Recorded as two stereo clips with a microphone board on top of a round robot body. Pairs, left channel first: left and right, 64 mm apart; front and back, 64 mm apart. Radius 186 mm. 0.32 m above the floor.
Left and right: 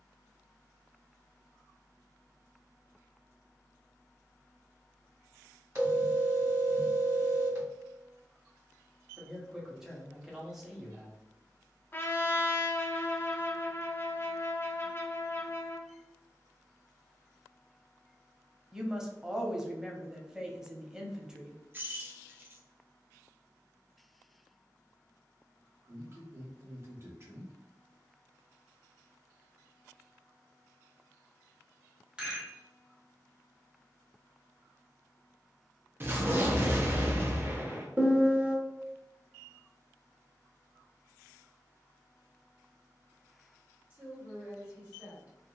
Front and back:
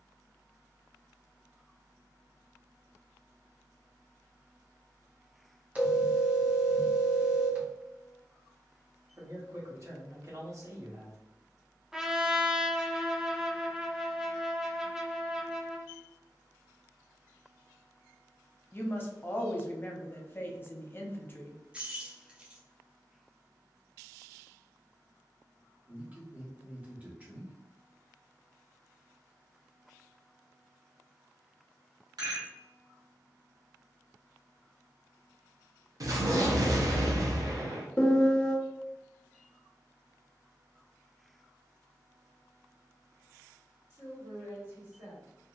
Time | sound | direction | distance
5.8 | a phone ringing | 120° right | 1.9 m
9.2 | a man speaking | 170° right | 1.4 m
11.9 | a trumpet | 105° left | 0.7 m
18.7 | a woman speaking | 15° right | 0.9 m
21.7 | keys jangling | 115° right | 1.0 m
25.9 | a man speaking | 120° right | 1.4 m
32.2 | a rattle | 165° right | 1.2 m
36.0 | an explosion | 145° right | 0.6 m
38.0 | a piano | 60° right | 0.9 m
43.9 | a woman speaking | 145° right | 2.0 m